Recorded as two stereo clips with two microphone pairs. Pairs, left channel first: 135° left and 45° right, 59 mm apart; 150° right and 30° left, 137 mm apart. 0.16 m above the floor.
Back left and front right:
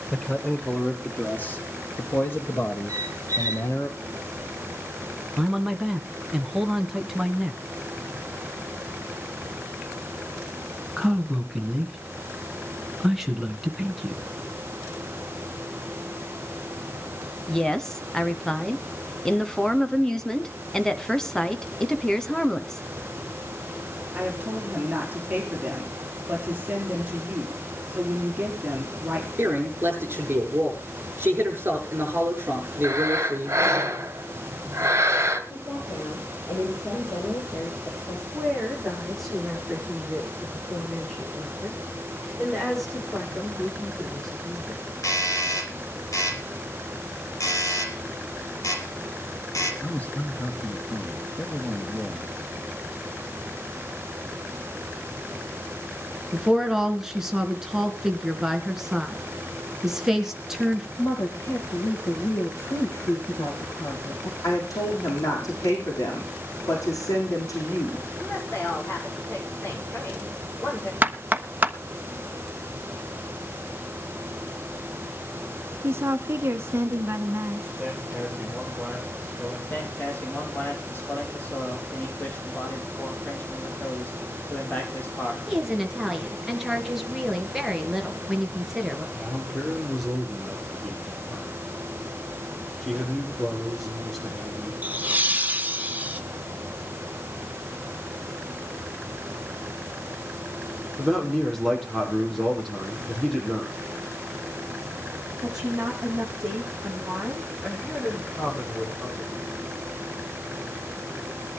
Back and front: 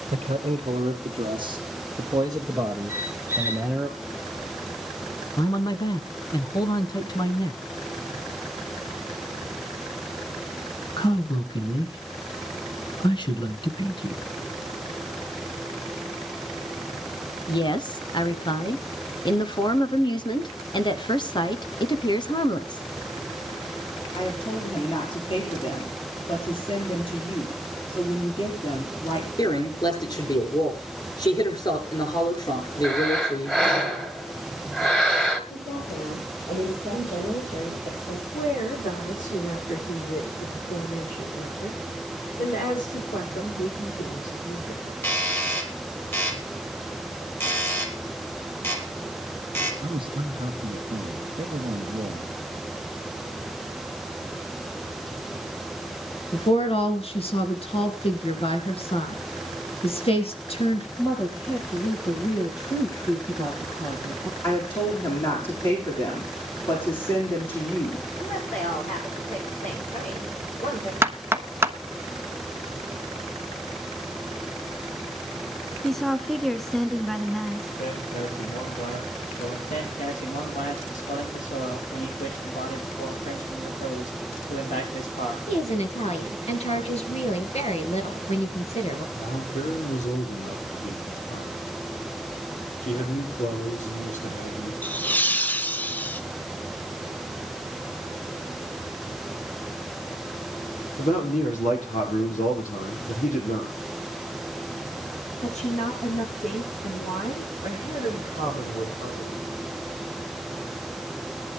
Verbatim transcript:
the cut and color of the dress, the poise of the body, and the manner of... I'm on my back, and hold on tight to my neck. How brokenly I should like to beat you. Yes, I replied, in the form of amusement, and at first sight it appears harmless. I have told him not to pay for them, but to send them to you. So when you get them, right... Fearing lest it should be a wolf, she hid herself in the hollow trunk of the willow tree. And in some general sense, where died soon after he lived with the formation of it, and as to Platinum, he continues to be good. I was kind of helping the phone. Everyone was. Before it all, she saw the tall figure by her side. His face turned. Mother can't believe the real truth Duke is about to tell her. I have told him not to pay for them, but to send them to you. Unless they all happen to take the same way. One thing. He saw a figure standing by the mat. Casting one glance and spelling the soil, then he quits the bottom before finishing the pose, going back to his car. He is an Italian, and charges really very little when you consider what... Well, Karen was old enough to be fun. She had new clothes and was happy. The Mountaineers liked hot rooms all the time, but he did not. Had she not enough dates and wine? I had in common with others.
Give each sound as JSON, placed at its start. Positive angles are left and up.
{"t": 0.1, "sound": "a man speaking", "azimuth_deg": 60, "distance_m": 3.0}
{"t": 2.9, "sound": "a squeak", "azimuth_deg": -40, "distance_m": 1.3}
{"t": 5.4, "sound": "a man speaking", "azimuth_deg": -120, "distance_m": 1.2}
{"t": 11.0, "sound": "a man speaking", "azimuth_deg": -125, "distance_m": 1.9}
{"t": 17.5, "sound": "a woman speaking", "azimuth_deg": -155, "distance_m": 1.3}
{"t": 24.1, "sound": "a woman speaking", "azimuth_deg": -105, "distance_m": 4.5}
{"t": 29.4, "sound": "a man speaking", "azimuth_deg": -95, "distance_m": 8.0}
{"t": 32.8, "sound": "breathing", "azimuth_deg": -65, "distance_m": 2.5}
{"t": 35.5, "sound": "a woman speaking", "azimuth_deg": 165, "distance_m": 10.0}
{"t": 38.3, "sound": "a woman speaking", "azimuth_deg": -140, "distance_m": 8.5}
{"t": 45.0, "sound": "a doorbell", "azimuth_deg": 140, "distance_m": 5.0}
{"t": 49.8, "sound": "a man speaking", "azimuth_deg": 75, "distance_m": 3.0}
{"t": 56.3, "sound": "a woman speaking", "azimuth_deg": -125, "distance_m": 2.5}
{"t": 61.0, "sound": "a woman speaking", "azimuth_deg": 150, "distance_m": 4.0}
{"t": 64.4, "sound": "a woman speaking", "azimuth_deg": 155, "distance_m": 7.0}
{"t": 68.2, "sound": "a woman speaking", "azimuth_deg": -175, "distance_m": 9.5}
{"t": 71.0, "sound": "knocking", "azimuth_deg": -20, "distance_m": 1.1}
{"t": 75.8, "sound": "a woman speaking", "azimuth_deg": -60, "distance_m": 1.5}
{"t": 77.8, "sound": "a man speaking", "azimuth_deg": -130, "distance_m": 4.5}
{"t": 79.7, "sound": "a man speaking", "azimuth_deg": -165, "distance_m": 5.5}
{"t": 85.5, "sound": "a woman speaking", "azimuth_deg": -125, "distance_m": 3.0}
{"t": 89.2, "sound": "a man speaking", "azimuth_deg": -135, "distance_m": 5.0}
{"t": 94.8, "sound": "laughter", "azimuth_deg": -80, "distance_m": 1.2}
{"t": 101.0, "sound": "a man speaking", "azimuth_deg": -140, "distance_m": 6.0}
{"t": 105.4, "sound": "a woman speaking", "azimuth_deg": -120, "distance_m": 7.0}
{"t": 107.6, "sound": "a man speaking", "azimuth_deg": -145, "distance_m": 7.0}